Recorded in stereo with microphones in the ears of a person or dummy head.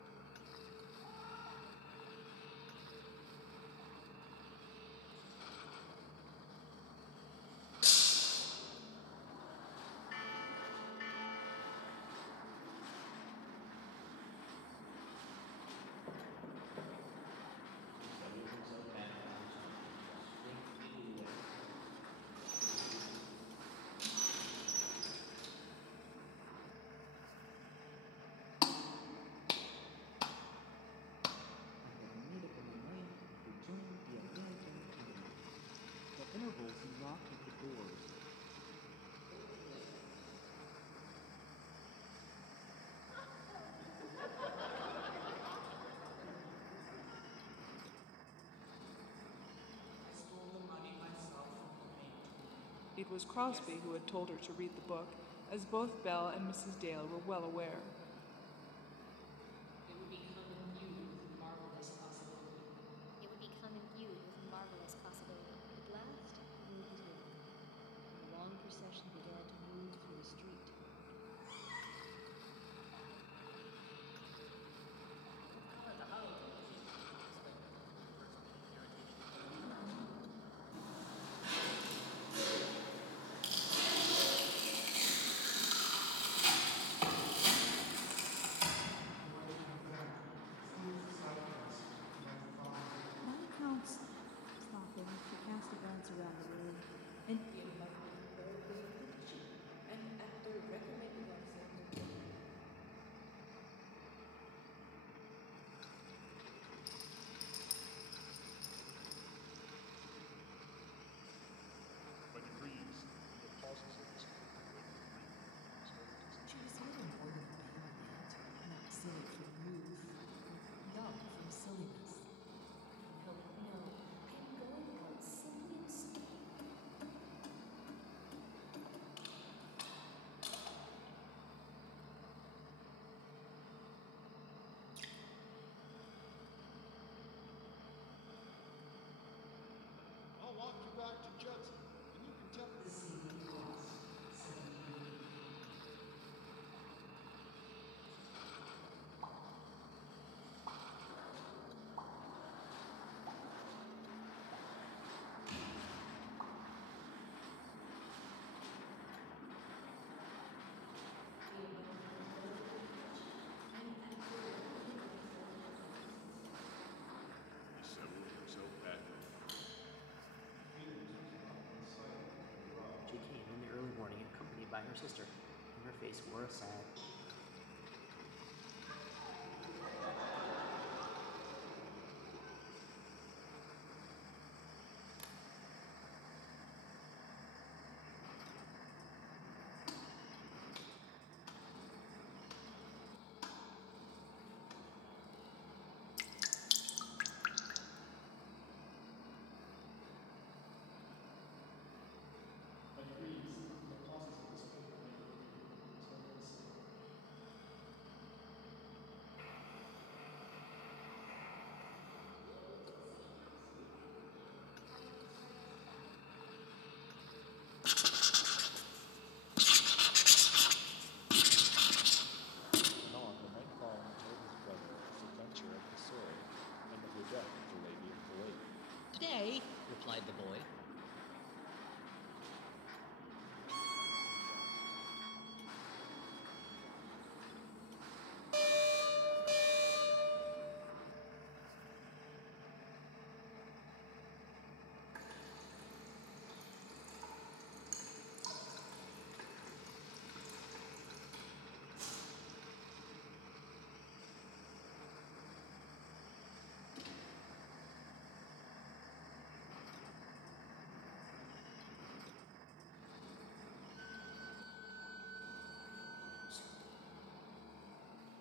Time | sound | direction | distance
1.0 | a cat meowing | 20° right (ahead or behind) | 2.5 m
7.8 | breaking glass | 15° left (ahead or behind) | 2.5 m
10.1 | a bell | 75° left (ahead or behind) | 2.5 m
16.1 | knocking | 10° right (ahead or behind) | 1.4 m
18.0 | a man speaking | 50° right (ahead or behind) | 1.3 m
22.4 | dishes clattering | 60° right (ahead or behind) | 1.2 m
28.6 | a clap | 30° left (ahead or behind) | 0.7 m
31.8 | a man speaking | 50° right (ahead or behind) | 0.9 m
36.2 | a man speaking | 20° left (ahead or behind) | 0.6 m
39.3 | a man speaking | 25° right (ahead or behind) | 5.5 m
43.1 | laughter | 10° left (ahead or behind) | 1.2 m
50.0 | a woman speaking | 70° right (ahead or behind) | 2.5 m
53.0 | a woman speaking | 10° left (ahead or behind) | 0.5 m
59.9 | a woman speaking | 50° right (ahead or behind) | 4 m
63.2 | a woman speaking | 35° left (ahead or behind) | 0.6 m
65.7 | a woman speaking | 45° right (ahead or behind) | 0.7 m
71.2 | a cat meowing | 20° left (ahead or behind) | 1.2 m
75.5 | a man speaking | 80° left | 2 m
79.3 | a man speaking | 60° right (ahead or behind) | 5.5 m
80.7 | a zipper | 70° right (ahead or behind) | 5 m
83.4 | tearing paper | 40° right (ahead or behind) | 2.5 m
89.2 | a man speaking | 85° right | 6 m
93.2 | a woman speaking | 60° left (ahead or behind) | 0.7 m
97.5 | a woman speaking | 20° left (ahead or behind) | 3 m
101.9 | a thud | 15° left (ahead or behind) | 3.5 m
106.9 | a rattle | 20° left (ahead or behind) | 1.3 m
112.3 | a man speaking | 5° left (ahead or behind) | 0.8 m
116.5 | a woman speaking | 50° left (ahead or behind) | 1.0 m
123.0 | a woman speaking | 45° right (ahead or behind) | 1.5 m
126.1 | keys jangling | 50° left (ahead or behind) | 1.4 m
129.2 | crushing | 50° left (ahead or behind) | 3.5 m
135.0 | dripping | 55° right (ahead or behind) | 1.0 m
140.4 | a man speaking | 35° left (ahead or behind) | 1.2 m
142.8 | a woman speaking | 75° right (ahead or behind) | 5.5 m
149.2 | a pop | 50° right (ahead or behind) | 1.5 m
155.5 | a thud | 70° right (ahead or behind) | 5 m
161.5 | a woman speaking | 85° right | 5.5 m
167.8 | a man speaking | 70° left (ahead or behind) | 1.2 m
169.2 | a camera shutter | centre (ahead or behind) | 5.5 m
170.5 | a man speaking | 65° right (ahead or behind) | 4.5 m
173.1 | a man speaking | 10° left (ahead or behind) | 0.6 m
177.0 | a cowbell | 25° right (ahead or behind) | 4.5 m
178.8 | laughter | 85° right | 4.5 m
185.2 | tapping | 30° right (ahead or behind) | 1.1 m
189.9 | a clap | 50° left (ahead or behind) | 1.9 m
196.2 | dripping | 65° left (ahead or behind) | 0.7 m
202.9 | a man speaking | 25° left (ahead or behind) | 3 m
209.4 | writing | 20° left (ahead or behind) | 4.5 m
212.4 | a woman speaking | 70° right (ahead or behind) | 2.5 m
217.8 | writing | 70° left (ahead or behind) | 0.6 m
223.0 | a man speaking | 35° left (ahead or behind) | 0.6 m
229.1 | a man speaking | 35° left (ahead or behind) | 0.6 m
233.7 | a violin | 45° right (ahead or behind) | 1.2 m
238.5 | an alarm | 85° right | 3 m
245.2 | a running tap | 65° right (ahead or behind) | 2.5 m
252.0 | a whoosh | 80° right | 2.5 m
256.9 | a gunshot | 30° left (ahead or behind) | 2.0 m
263.9 | a flute | 55° right (ahead or behind) | 5 m
266.5 | a sneeze | 30° left (ahead or behind) | 3 m